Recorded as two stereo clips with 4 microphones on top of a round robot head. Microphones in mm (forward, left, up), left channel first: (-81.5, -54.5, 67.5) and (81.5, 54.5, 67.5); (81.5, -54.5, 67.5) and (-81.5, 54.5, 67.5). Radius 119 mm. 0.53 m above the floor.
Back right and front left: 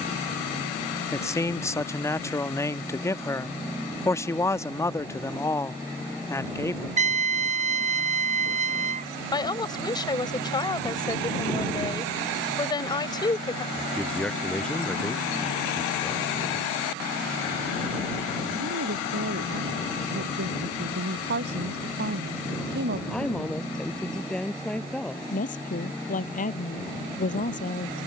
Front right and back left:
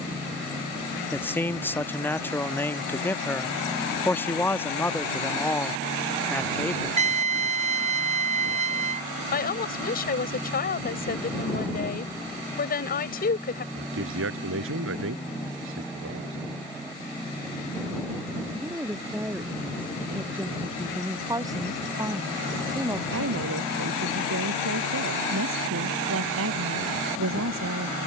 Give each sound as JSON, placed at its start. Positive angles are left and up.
{"t": 1.1, "sound": "a man speaking", "azimuth_deg": -95}
{"t": 7.0, "sound": "a trumpet", "azimuth_deg": 90}
{"t": 9.3, "sound": "a woman speaking", "azimuth_deg": -75}
{"t": 13.7, "sound": "a man speaking", "azimuth_deg": 130}
{"t": 18.5, "sound": "a woman speaking", "azimuth_deg": 65}
{"t": 21.3, "sound": "a woman speaking", "azimuth_deg": 70}
{"t": 23.1, "sound": "a woman speaking", "azimuth_deg": 125}
{"t": 25.3, "sound": "a woman speaking", "azimuth_deg": 160}